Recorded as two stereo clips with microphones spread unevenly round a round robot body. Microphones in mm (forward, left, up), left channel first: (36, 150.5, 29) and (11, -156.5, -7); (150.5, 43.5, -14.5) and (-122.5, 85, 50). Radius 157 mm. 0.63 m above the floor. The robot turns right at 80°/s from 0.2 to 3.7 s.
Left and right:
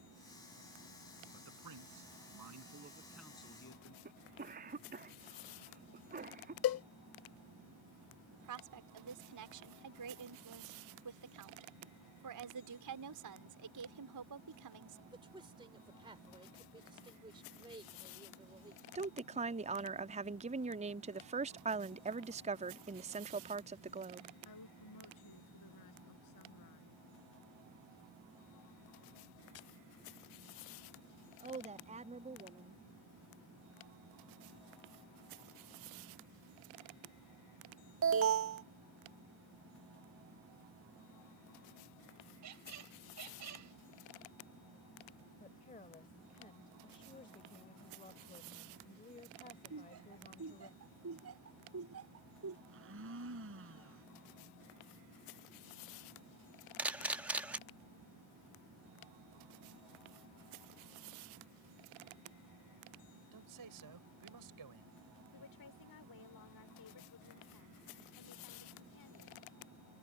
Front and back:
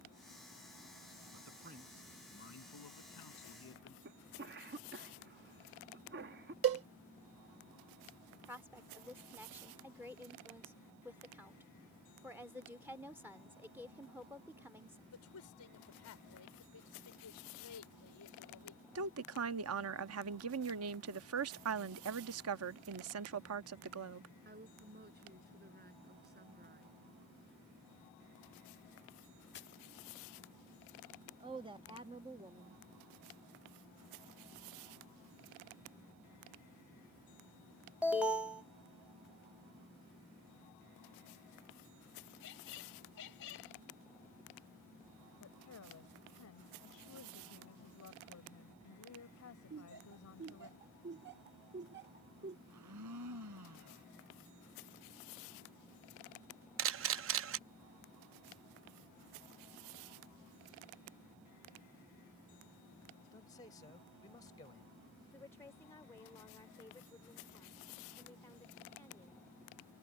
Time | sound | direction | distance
1.3 | a man speaking | 155° right | ?
4.0 | a cough | 135° right | ?
6.6 | a cowbell | 130° left | ?
8.3 | a woman speaking | 100° right | ?
15.1 | a man speaking | 25° right | ?
18.9 | a woman speaking | 150° right | ?
24.4 | a woman speaking | 115° left | ?
29.6 | tapping | 40° left | ?
31.4 | a woman speaking | 105° right | ?
38.0 | an alarm | 90° right | ?
42.4 | a squeak | 60° right | ?
45.4 | a woman speaking | 20° left | ?
49.7 | laughter | 130° right | ?
52.7 | a blender | 145° right | ?
56.8 | a camera shutter | 165° right | ?
63.3 | a man speaking | 85° right | ?
65.3 | a woman speaking | 65° left | ?